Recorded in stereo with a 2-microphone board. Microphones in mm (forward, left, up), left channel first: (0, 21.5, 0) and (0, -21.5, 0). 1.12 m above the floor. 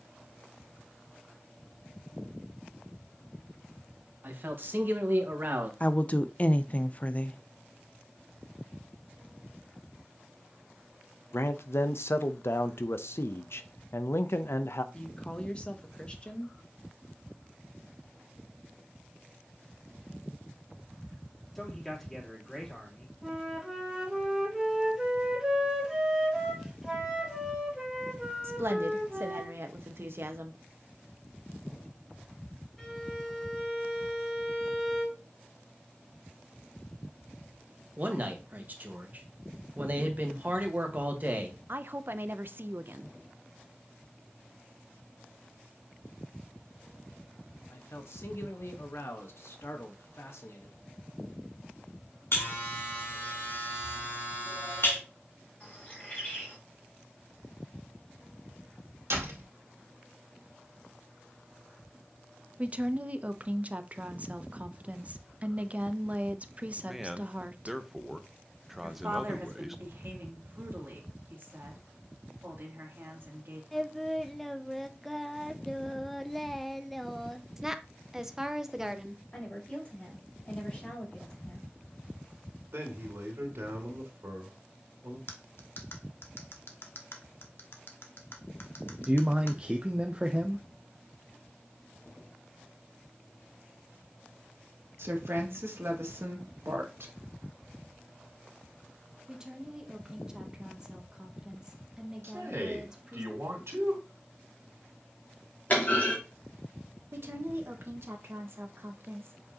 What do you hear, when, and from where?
4.2 s a man speaking: 55° right (ahead or behind), 1.3 m
5.8 s a woman speaking: 35° left (ahead or behind), 0.5 m
11.3 s a man speaking: 70° left (ahead or behind), 0.6 m
14.9 s a woman speaking: 25° left (ahead or behind), 0.8 m
21.6 s a man speaking: 5° left (ahead or behind), 3 m
23.2 s a flute: 5° right (ahead or behind), 2 m
28.4 s a woman speaking: 65° right (ahead or behind), 1.2 m
32.8 s a violin: 5° left (ahead or behind), 2.5 m
38.0 s a man speaking: 45° right (ahead or behind), 1.4 m
41.7 s a woman speaking: 55° right (ahead or behind), 0.6 m
47.7 s a man speaking: 75° left (ahead or behind), 1.2 m
52.3 s a buzzer: 70° left (ahead or behind), 3.5 m
55.6 s a bird: 35° left (ahead or behind), 4.5 m
59.1 s a door slam: 80° right, 2.5 m
62.6 s a woman speaking: 35° right (ahead or behind), 0.6 m
66.8 s a man speaking: 10° right (ahead or behind), 0.7 m
68.8 s a woman speaking: 60° right (ahead or behind), 2.5 m
73.7 s singing: centre (ahead or behind), 0.5 m
77.6 s a woman speaking: 15° right (ahead or behind), 0.7 m
79.3 s a woman speaking: 30° left (ahead or behind), 4.5 m
82.7 s a man speaking: 80° right, 2 m
85.3 s cutlery clinking: 60° left (ahead or behind), 1.1 m
89.1 s a man speaking: 30° right (ahead or behind), 0.5 m
95.0 s a woman speaking: 70° right (ahead or behind), 1.9 m
99.3 s a woman speaking: 20° right (ahead or behind), 1.5 m
102.2 s a man speaking: 80° right, 3 m
105.7 s a clunk: 40° left (ahead or behind), 3 m
107.1 s a woman speaking: 65° right (ahead or behind), 1.4 m